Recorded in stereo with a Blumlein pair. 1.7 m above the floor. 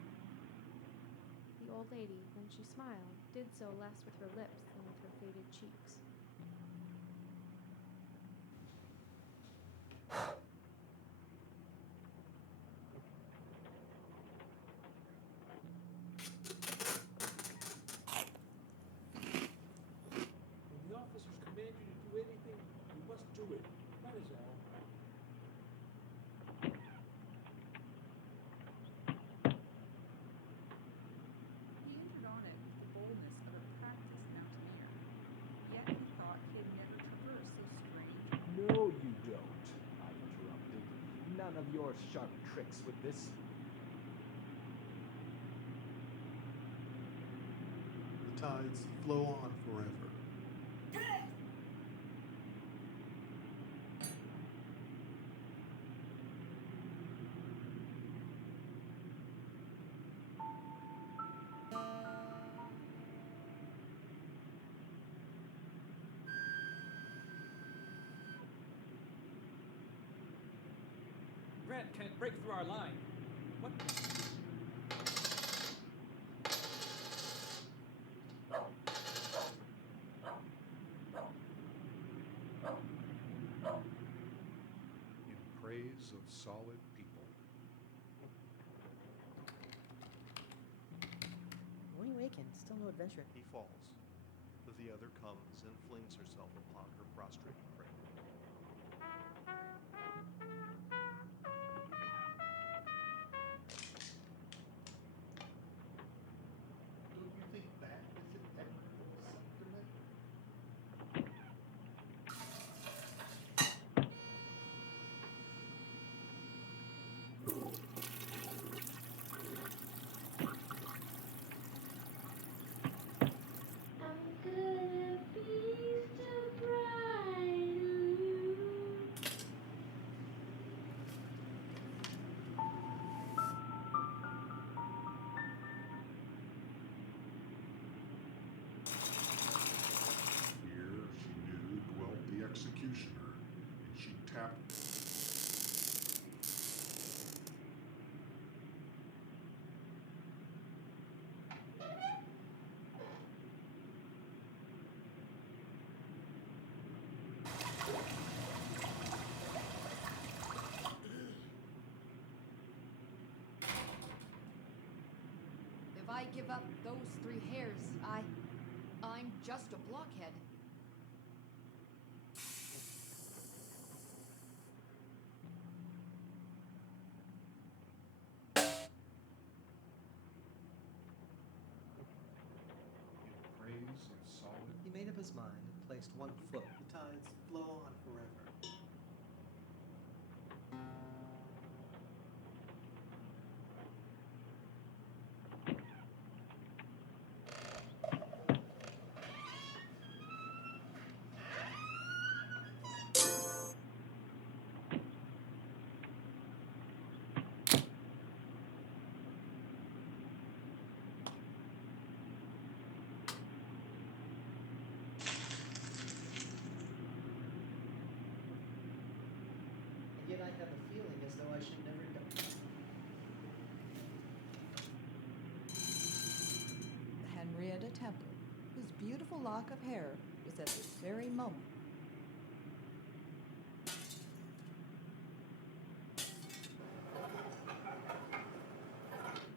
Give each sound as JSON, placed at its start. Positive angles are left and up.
{"t": 1.6, "sound": "a woman speaking", "azimuth_deg": 35, "distance_m": 0.9}
{"t": 8.5, "sound": "a microwave", "azimuth_deg": 60, "distance_m": 2.0}
{"t": 10.1, "sound": "breathing", "azimuth_deg": -10, "distance_m": 1.1}
{"t": 16.2, "sound": "tape being pulled", "azimuth_deg": 20, "distance_m": 1.9}
{"t": 18.1, "sound": "chewing", "azimuth_deg": -45, "distance_m": 0.5}
{"t": 20.7, "sound": "a man speaking", "azimuth_deg": -30, "distance_m": 3.5}
{"t": 31.9, "sound": "a woman speaking", "azimuth_deg": -70, "distance_m": 0.7}
{"t": 38.5, "sound": "a man speaking", "azimuth_deg": 35, "distance_m": 0.8}
{"t": 48.3, "sound": "a man speaking", "azimuth_deg": 30, "distance_m": 2.5}
{"t": 50.7, "sound": "a shout", "azimuth_deg": -55, "distance_m": 4.0}
{"t": 54.0, "sound": "cutlery clinking", "azimuth_deg": -60, "distance_m": 2.5}
{"t": 60.4, "sound": "a piano", "azimuth_deg": -10, "distance_m": 2.5}
{"t": 61.7, "sound": "a guitar", "azimuth_deg": -35, "distance_m": 1.2}
{"t": 66.3, "sound": "a flute", "azimuth_deg": -55, "distance_m": 0.5}
{"t": 71.7, "sound": "a man speaking", "azimuth_deg": 15, "distance_m": 3.0}
{"t": 73.8, "sound": "a dropped coin", "azimuth_deg": -5, "distance_m": 3.5}
{"t": 78.5, "sound": "a dog barking", "azimuth_deg": -20, "distance_m": 5.0}
{"t": 85.3, "sound": "a man speaking", "azimuth_deg": 0, "distance_m": 1.5}
{"t": 89.4, "sound": "typing on a keyboard", "azimuth_deg": 55, "distance_m": 0.9}
{"t": 91.9, "sound": "a man speaking", "azimuth_deg": 55, "distance_m": 0.7}
{"t": 93.3, "sound": "a man speaking", "azimuth_deg": 15, "distance_m": 1.0}
{"t": 99.0, "sound": "a trumpet", "azimuth_deg": 60, "distance_m": 0.5}
{"t": 103.7, "sound": "crushing", "azimuth_deg": 40, "distance_m": 1.7}
{"t": 107.1, "sound": "a man speaking", "azimuth_deg": -50, "distance_m": 3.5}
{"t": 112.3, "sound": "dishes clattering", "azimuth_deg": -50, "distance_m": 3.5}
{"t": 114.1, "sound": "a violin", "azimuth_deg": -70, "distance_m": 1.5}
{"t": 117.4, "sound": "a toilet flushing", "azimuth_deg": -20, "distance_m": 0.6}
{"t": 124.0, "sound": "singing", "azimuth_deg": -30, "distance_m": 2.0}
{"t": 129.2, "sound": "dishes clattering", "azimuth_deg": 5, "distance_m": 2.5}
{"t": 132.6, "sound": "a piano", "azimuth_deg": 45, "distance_m": 0.8}
{"t": 138.9, "sound": "boiling", "azimuth_deg": 65, "distance_m": 0.9}
{"t": 140.6, "sound": "a man speaking", "azimuth_deg": -15, "distance_m": 4.5}
{"t": 144.7, "sound": "crushing", "azimuth_deg": -20, "distance_m": 1.1}
{"t": 151.5, "sound": "a squeak", "azimuth_deg": -55, "distance_m": 4.0}
{"t": 157.4, "sound": "a bird", "azimuth_deg": -35, "distance_m": 4.5}
{"t": 161.0, "sound": "a cough", "azimuth_deg": 55, "distance_m": 1.4}
{"t": 163.6, "sound": "a door slam", "azimuth_deg": -70, "distance_m": 3.0}
{"t": 165.9, "sound": "a woman speaking", "azimuth_deg": -5, "distance_m": 2.0}
{"t": 172.3, "sound": "a hiss", "azimuth_deg": 5, "distance_m": 3.0}
{"t": 178.6, "sound": "a snare drum", "azimuth_deg": -5, "distance_m": 0.6}
{"t": 183.2, "sound": "a man speaking", "azimuth_deg": -35, "distance_m": 4.5}
{"t": 184.8, "sound": "a man speaking", "azimuth_deg": -20, "distance_m": 2.5}
{"t": 186.8, "sound": "a man speaking", "azimuth_deg": -20, "distance_m": 4.5}
{"t": 188.6, "sound": "a cowbell", "azimuth_deg": 35, "distance_m": 1.2}
{"t": 190.7, "sound": "a guitar", "azimuth_deg": 25, "distance_m": 0.8}
{"t": 197.5, "sound": "a squeak", "azimuth_deg": -25, "distance_m": 4.5}
{"t": 203.1, "sound": "a chime", "azimuth_deg": 0, "distance_m": 0.6}
{"t": 207.7, "sound": "a camera shutter", "azimuth_deg": -45, "distance_m": 0.7}
{"t": 211.3, "sound": "a clap", "azimuth_deg": -65, "distance_m": 0.9}
{"t": 213.3, "sound": "a snare drum", "azimuth_deg": 25, "distance_m": 1.0}
{"t": 215.2, "sound": "crumpling", "azimuth_deg": -5, "distance_m": 3.0}
{"t": 220.2, "sound": "a man speaking", "azimuth_deg": -45, "distance_m": 4.0}
{"t": 222.3, "sound": "dishes clattering", "azimuth_deg": -45, "distance_m": 3.5}
{"t": 225.7, "sound": "a bell", "azimuth_deg": 60, "distance_m": 0.9}
{"t": 227.2, "sound": "a woman speaking", "azimuth_deg": 0, "distance_m": 1.7}
{"t": 230.7, "sound": "breaking glass", "azimuth_deg": 10, "distance_m": 3.0}
{"t": 236.8, "sound": "dishes clattering", "azimuth_deg": -55, "distance_m": 4.0}